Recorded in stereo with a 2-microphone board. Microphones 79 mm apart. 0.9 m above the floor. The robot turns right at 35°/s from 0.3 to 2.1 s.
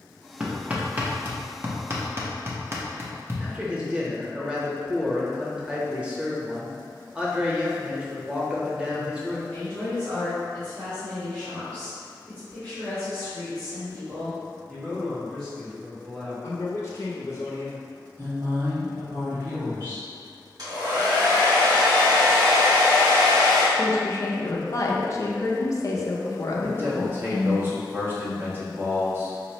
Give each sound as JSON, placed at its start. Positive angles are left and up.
{"t": 0.4, "sound": "hammering", "side_deg": -10, "distance_m": 0.6}
{"t": 3.4, "sound": "a man speaking", "side_deg": -15, "distance_m": 0.8}
{"t": 9.5, "sound": "a woman speaking", "side_deg": -50, "distance_m": 1.6}
{"t": 14.7, "sound": "a man speaking", "side_deg": -5, "distance_m": 1.4}
{"t": 16.4, "sound": "a man speaking", "side_deg": 35, "distance_m": 0.5}
{"t": 18.2, "sound": "a woman speaking", "side_deg": -65, "distance_m": 1.4}
{"t": 20.6, "sound": "a hair dryer", "side_deg": -50, "distance_m": 1.7}
{"t": 23.8, "sound": "a woman speaking", "side_deg": 45, "distance_m": 0.5}
{"t": 26.6, "sound": "a man speaking", "side_deg": -30, "distance_m": 1.3}